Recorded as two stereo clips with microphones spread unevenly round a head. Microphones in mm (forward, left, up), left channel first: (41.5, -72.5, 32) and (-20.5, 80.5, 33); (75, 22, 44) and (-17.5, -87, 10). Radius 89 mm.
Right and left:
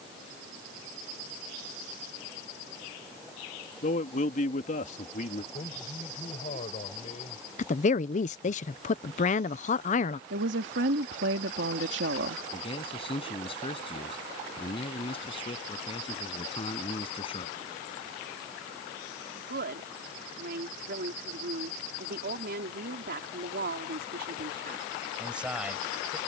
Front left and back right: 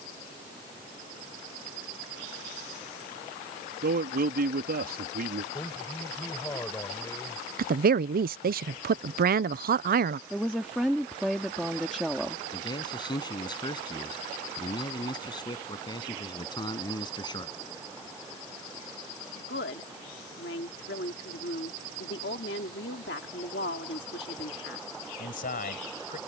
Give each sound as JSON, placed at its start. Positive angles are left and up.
{"t": 3.8, "sound": "a man speaking", "azimuth_deg": -115}
{"t": 5.5, "sound": "a man speaking", "azimuth_deg": -20}
{"t": 7.6, "sound": "a woman speaking", "azimuth_deg": -115}
{"t": 10.3, "sound": "a woman speaking", "azimuth_deg": 135}
{"t": 12.5, "sound": "a man speaking", "azimuth_deg": -10}
{"t": 19.4, "sound": "a woman speaking", "azimuth_deg": 80}
{"t": 25.2, "sound": "a man speaking", "azimuth_deg": 30}